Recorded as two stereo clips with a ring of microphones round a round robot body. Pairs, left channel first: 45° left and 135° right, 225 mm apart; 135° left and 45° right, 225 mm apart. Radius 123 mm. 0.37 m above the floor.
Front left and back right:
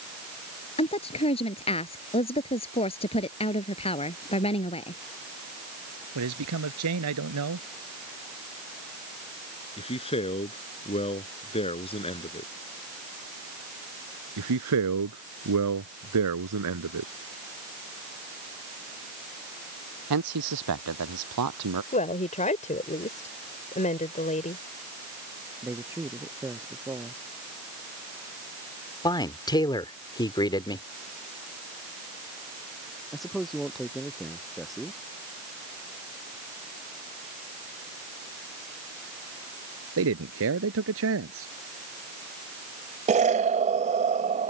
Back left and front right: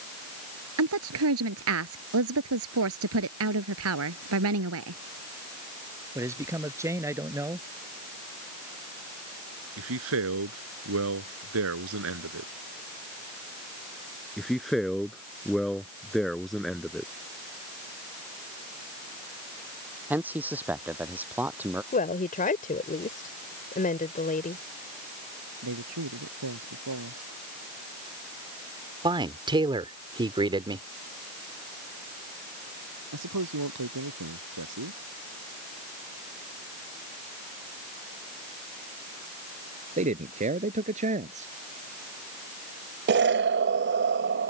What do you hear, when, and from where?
0.8 s a woman speaking: 20° right
6.2 s a man speaking: 125° right
9.8 s a man speaking: 20° right
14.4 s a man speaking: 135° right
20.1 s a man speaking: 130° right
21.9 s a woman speaking: 95° left
25.6 s a man speaking: 55° right
29.0 s a man speaking: 5° right
33.1 s a man speaking: 45° right
40.0 s a man speaking: 105° right
43.1 s an explosion: 80° right